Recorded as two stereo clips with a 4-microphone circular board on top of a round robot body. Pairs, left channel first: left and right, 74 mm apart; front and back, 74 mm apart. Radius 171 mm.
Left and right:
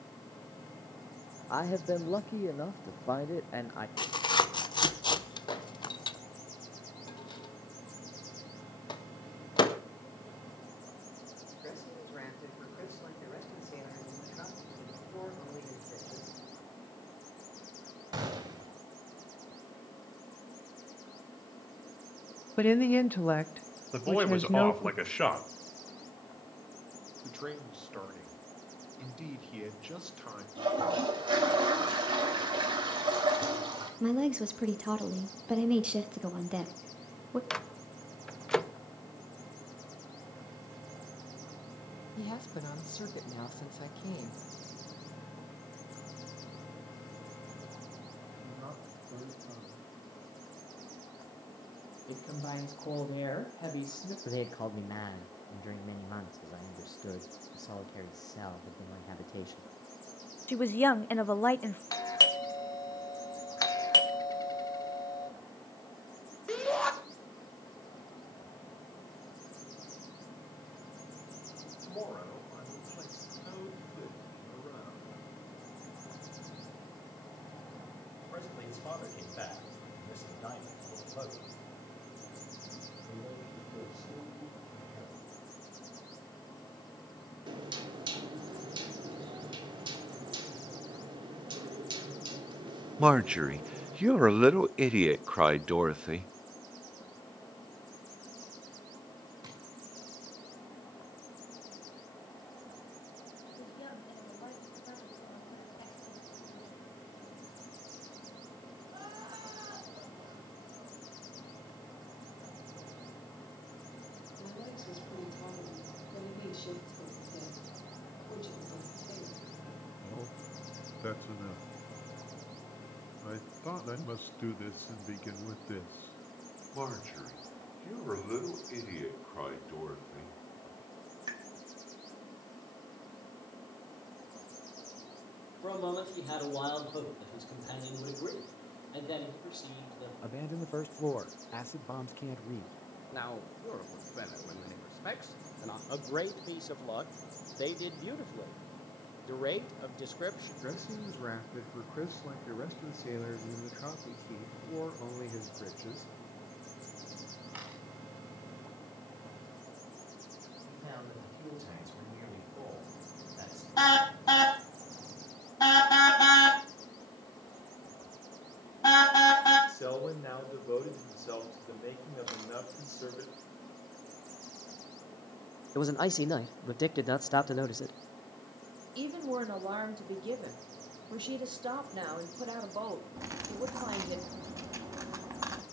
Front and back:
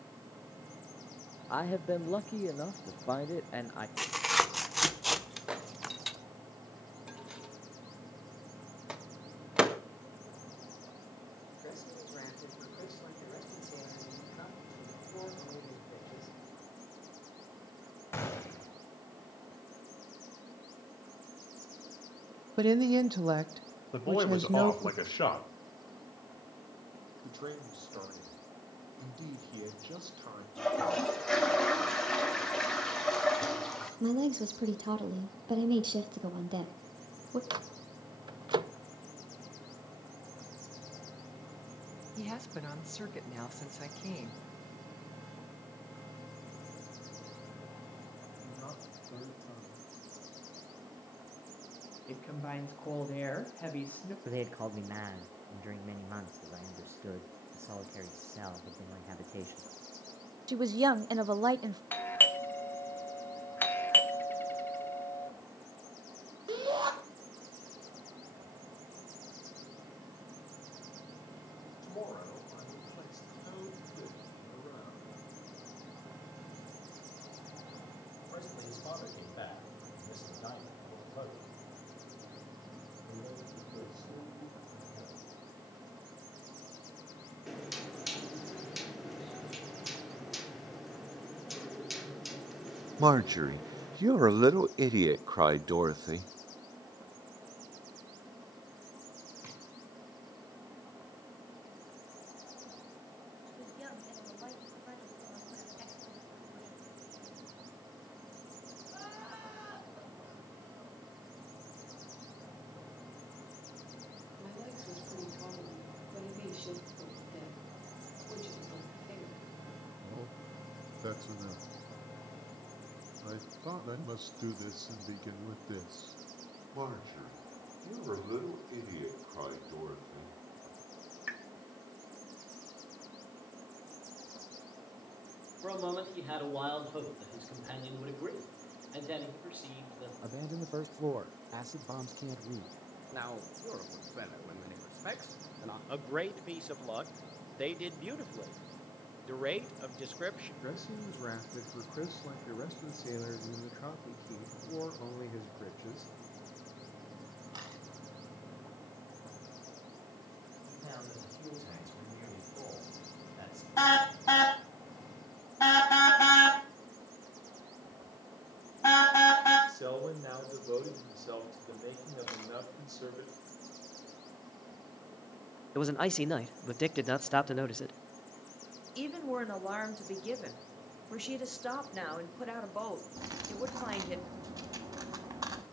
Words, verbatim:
I have been lucky enough to find it, and I... Rescue granted for Chris Link, the rescue sailor, and he comes to the four related fishes. But in the intellect, the boy was no... off like a shot. The train was starting. Indeed, he had just time. My legs was pretty toddly, but I made shift to go on deck. What? He has been on circuit now since I came. Not the third time. It combines cold air, heavy sniff. They had called me mad, and during many months, as I understood, the solitary cell had been my habitation. She was young and of a light and... Tomorrow, I will place code fifty around. Presently, his father came back, and Missus Diamond was alone. They learned to go slowly and Marjorie, you're a little idiot, cried Dorothy. That's enough. I thought I must do this and begin with this. Marjorie, you're a little idiot, cried Dorothy. For a moment he had a wild hope that his companion would agree, and then he perceived that... Abandon the first floor. Acid bombs can't read. Now, you're a good fellow in many respects, and a great piece of luck. They did beautifully. The rate of description. Dressing was rapid, for Chris, like the rest of the sailors in the tropic heat, wore only his breeches. He found that the fuel tanks were nearly full. That's... Selwyn now devoted himself to the making of enough conservative... It was an icy night, but Dick did not stop to notice it. Even were an alarm to be given, were she to stop now and put out a boat, he would find it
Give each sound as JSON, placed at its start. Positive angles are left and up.
{"t": 1.5, "sound": "a man speaking", "azimuth_deg": 55, "distance_m": 0.6}
{"t": 4.0, "sound": "tearing paper", "azimuth_deg": 90, "distance_m": 1.0}
{"t": 5.5, "sound": "a microwave", "azimuth_deg": 100, "distance_m": 1.9}
{"t": 11.6, "sound": "a man speaking", "azimuth_deg": 35, "distance_m": 6.0}
{"t": 18.1, "sound": "a gunshot", "azimuth_deg": -60, "distance_m": 1.8}
{"t": 22.6, "sound": "a woman speaking", "azimuth_deg": 155, "distance_m": 0.9}
{"t": 23.9, "sound": "a man speaking", "azimuth_deg": 10, "distance_m": 2.5}
{"t": 27.2, "sound": "a man speaking", "azimuth_deg": -170, "distance_m": 3.0}
{"t": 30.6, "sound": "a toilet flushing", "azimuth_deg": -85, "distance_m": 3.0}
{"t": 34.0, "sound": "a woman speaking", "azimuth_deg": -165, "distance_m": 1.9}
{"t": 37.5, "sound": "a microwave", "azimuth_deg": 170, "distance_m": 0.7}
{"t": 42.2, "sound": "a woman speaking", "azimuth_deg": 85, "distance_m": 1.6}
{"t": 48.4, "sound": "a man speaking", "azimuth_deg": -60, "distance_m": 4.0}
{"t": 52.1, "sound": "a woman speaking", "azimuth_deg": 70, "distance_m": 2.5}
{"t": 54.2, "sound": "a man speaking", "azimuth_deg": 125, "distance_m": 1.0}
{"t": 60.5, "sound": "a woman speaking", "azimuth_deg": 150, "distance_m": 0.8}
{"t": 61.9, "sound": "a doorbell", "azimuth_deg": 60, "distance_m": 1.7}
{"t": 66.5, "sound": "a shout", "azimuth_deg": 170, "distance_m": 3.0}
{"t": 71.8, "sound": "a man speaking", "azimuth_deg": 35, "distance_m": 6.5}
{"t": 78.2, "sound": "a man speaking", "azimuth_deg": 30, "distance_m": 6.5}
{"t": 83.1, "sound": "a man speaking", "azimuth_deg": -155, "distance_m": 7.0}
{"t": 87.5, "sound": "knocking", "azimuth_deg": -90, "distance_m": 3.0}
{"t": 93.0, "sound": "a man speaking", "azimuth_deg": -165, "distance_m": 0.6}
{"t": 99.4, "sound": "tapping", "azimuth_deg": -125, "distance_m": 8.5}
{"t": 103.5, "sound": "a woman speaking", "azimuth_deg": 95, "distance_m": 8.5}
{"t": 108.8, "sound": "crying", "azimuth_deg": -110, "distance_m": 9.5}
{"t": 114.4, "sound": "a woman speaking", "azimuth_deg": 105, "distance_m": 7.5}
{"t": 120.0, "sound": "a man speaking", "azimuth_deg": 155, "distance_m": 0.9}
{"t": 126.7, "sound": "a man speaking", "azimuth_deg": 165, "distance_m": 4.5}
{"t": 131.3, "sound": "a pop", "azimuth_deg": -110, "distance_m": 0.6}
{"t": 135.6, "sound": "a man speaking", "azimuth_deg": 110, "distance_m": 6.0}
{"t": 140.2, "sound": "a man speaking", "azimuth_deg": 145, "distance_m": 0.9}
{"t": 143.1, "sound": "a man speaking", "azimuth_deg": 135, "distance_m": 1.2}
{"t": 145.9, "sound": "a man speaking", "azimuth_deg": 105, "distance_m": 1.0}
{"t": 150.6, "sound": "a man speaking", "azimuth_deg": 40, "distance_m": 1.5}
{"t": 157.5, "sound": "a camera shutter", "azimuth_deg": -160, "distance_m": 10.0}
{"t": 160.7, "sound": "a man speaking", "azimuth_deg": -135, "distance_m": 10.0}
{"t": 163.8, "sound": "a car horn", "azimuth_deg": 55, "distance_m": 5.0}
{"t": 169.7, "sound": "a man speaking", "azimuth_deg": 140, "distance_m": 4.0}
{"t": 172.3, "sound": "a camera shutter", "azimuth_deg": -60, "distance_m": 2.0}
{"t": 175.8, "sound": "a man speaking", "azimuth_deg": 80, "distance_m": 0.9}
{"t": 178.9, "sound": "a woman speaking", "azimuth_deg": -90, "distance_m": 2.5}
{"t": 183.2, "sound": "cutlery clinking", "azimuth_deg": -140, "distance_m": 1.2}